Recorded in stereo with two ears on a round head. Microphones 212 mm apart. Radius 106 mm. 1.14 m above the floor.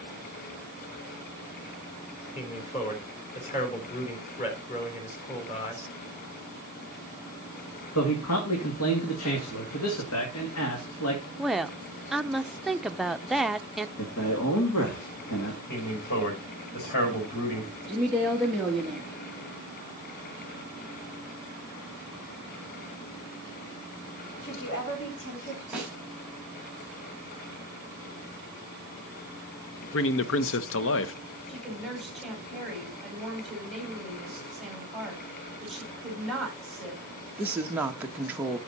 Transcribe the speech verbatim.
He leaned forward, a terrible brooding threat growing in his cold eyes. Though he promptly complained to the Chancellor to this effect and asked, like, "Well, I must think about that, and..." "At thy own risk, Kenneth." He leaned forward, a terrible brooding... Jimmy Dale the millionaire. Should you ever be tempted... Bringing the princess to life. She could nurse Champ Perry and warm to the neighborliness of Salem Park, but she could not sit. This is not the controlled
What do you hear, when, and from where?
2.4 s a man speaking: 35° left (ahead or behind), 3.5 m
8.0 s a man speaking: 75° left (ahead or behind), 2.5 m
11.4 s a woman speaking: centre (ahead or behind), 0.6 m
14.0 s a man speaking: 75° left (ahead or behind), 2 m
15.7 s a man speaking: 50° left (ahead or behind), 5 m
17.9 s a woman speaking: centre (ahead or behind), 1.3 m
24.4 s a woman speaking: 55° left (ahead or behind), 5 m
25.7 s a snare drum: 5° right (ahead or behind), 4.5 m
29.9 s a man speaking: 60° left (ahead or behind), 0.8 m
31.5 s a woman speaking: centre (ahead or behind), 6 m
37.4 s a woman speaking: 10° right (ahead or behind), 1.1 m